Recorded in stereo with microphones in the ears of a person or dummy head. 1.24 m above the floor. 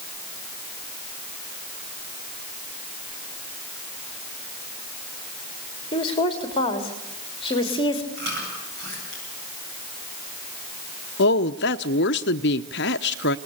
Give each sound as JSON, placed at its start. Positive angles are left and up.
{"t": 5.9, "sound": "a woman speaking", "side_deg": 25, "distance_m": 3.5}
{"t": 8.2, "sound": "chewing", "side_deg": -55, "distance_m": 9.0}
{"t": 11.2, "sound": "a woman speaking", "side_deg": 50, "distance_m": 0.8}